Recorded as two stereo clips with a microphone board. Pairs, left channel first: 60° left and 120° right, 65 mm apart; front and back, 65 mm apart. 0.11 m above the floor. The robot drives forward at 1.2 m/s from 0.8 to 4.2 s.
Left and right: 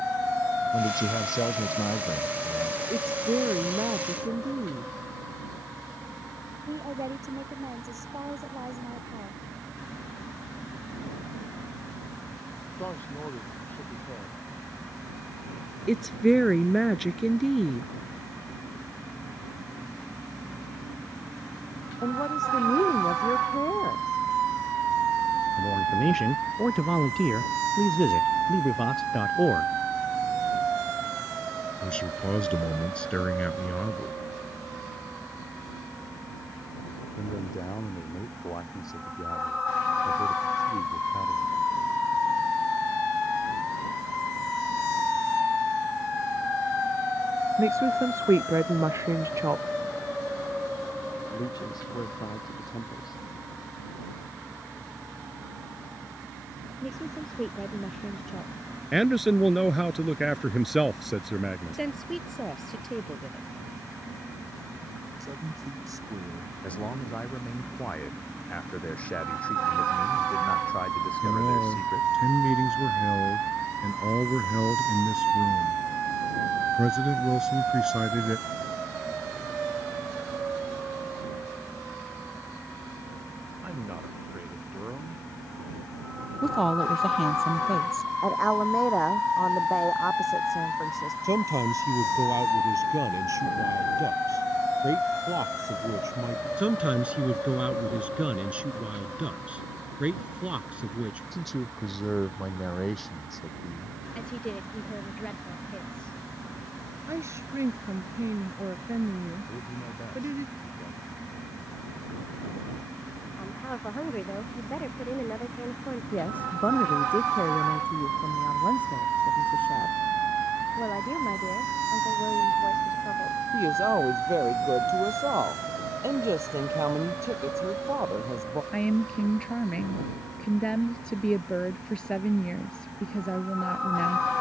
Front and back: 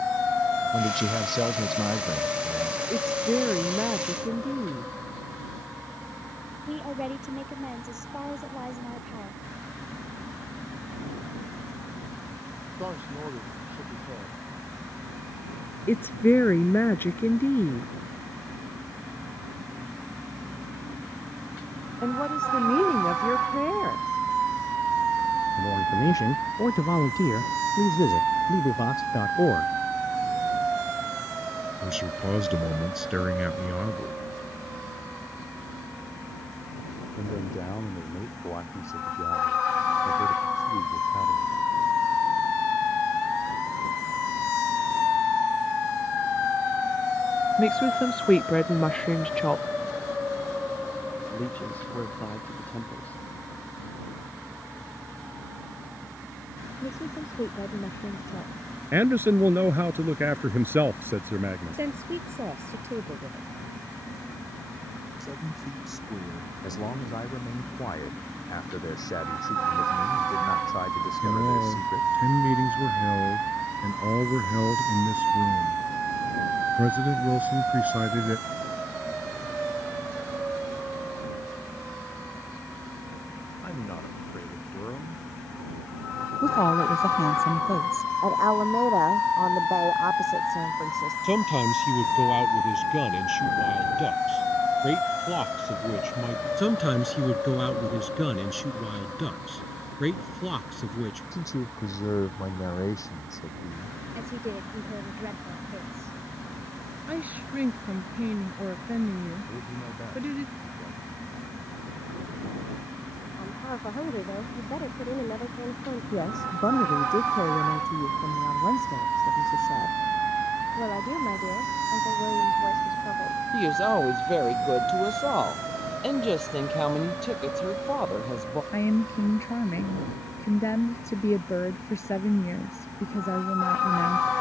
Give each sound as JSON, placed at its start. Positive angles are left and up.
{"t": 0.7, "sound": "a man speaking", "azimuth_deg": 80}
{"t": 2.9, "sound": "a woman speaking", "azimuth_deg": -85}
{"t": 6.7, "sound": "a woman speaking", "azimuth_deg": -100}
{"t": 12.8, "sound": "a man speaking", "azimuth_deg": 120}
{"t": 15.9, "sound": "a woman speaking", "azimuth_deg": -30}
{"t": 22.0, "sound": "a woman speaking", "azimuth_deg": 75}
{"t": 25.6, "sound": "a man speaking", "azimuth_deg": -25}
{"t": 31.8, "sound": "a man speaking", "azimuth_deg": 110}
{"t": 37.2, "sound": "a man speaking", "azimuth_deg": 40}
{"t": 47.6, "sound": "a woman speaking", "azimuth_deg": -80}
{"t": 51.3, "sound": "a man speaking", "azimuth_deg": 65}
{"t": 56.8, "sound": "a woman speaking", "azimuth_deg": -25}
{"t": 58.9, "sound": "a man speaking", "azimuth_deg": 155}
{"t": 61.8, "sound": "a woman speaking", "azimuth_deg": 145}
{"t": 65.2, "sound": "a man speaking", "azimuth_deg": -95}
{"t": 66.6, "sound": "a man speaking", "azimuth_deg": -10}
{"t": 71.2, "sound": "a man speaking", "azimuth_deg": 175}
{"t": 83.6, "sound": "a man speaking", "azimuth_deg": -60}
{"t": 86.4, "sound": "a woman speaking", "azimuth_deg": -30}
{"t": 88.2, "sound": "a woman speaking", "azimuth_deg": 150}
{"t": 91.2, "sound": "a man speaking", "azimuth_deg": -100}
{"t": 96.6, "sound": "a man speaking", "azimuth_deg": -95}
{"t": 101.3, "sound": "a man speaking", "azimuth_deg": -30}
{"t": 104.2, "sound": "a woman speaking", "azimuth_deg": 135}
{"t": 107.1, "sound": "a woman speaking", "azimuth_deg": -125}
{"t": 109.5, "sound": "a man speaking", "azimuth_deg": 55}
{"t": 113.4, "sound": "a woman speaking", "azimuth_deg": -5}
{"t": 116.1, "sound": "a woman speaking", "azimuth_deg": -5}
{"t": 120.8, "sound": "a woman speaking", "azimuth_deg": 20}
{"t": 123.5, "sound": "a woman speaking", "azimuth_deg": -85}
{"t": 128.7, "sound": "a woman speaking", "azimuth_deg": -15}